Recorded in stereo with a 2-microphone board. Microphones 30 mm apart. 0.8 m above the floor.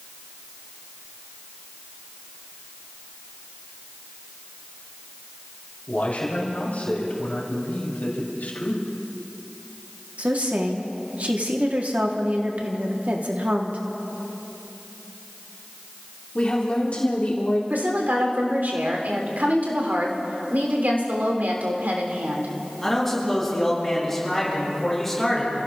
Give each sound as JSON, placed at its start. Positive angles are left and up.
{"t": 5.9, "sound": "a man speaking", "side_deg": 55, "distance_m": 4.5}
{"t": 10.2, "sound": "a woman speaking", "side_deg": -55, "distance_m": 1.3}
{"t": 16.4, "sound": "a woman speaking", "side_deg": 45, "distance_m": 1.6}
{"t": 17.7, "sound": "a woman speaking", "side_deg": -70, "distance_m": 3.0}
{"t": 22.8, "sound": "a man speaking", "side_deg": 10, "distance_m": 7.0}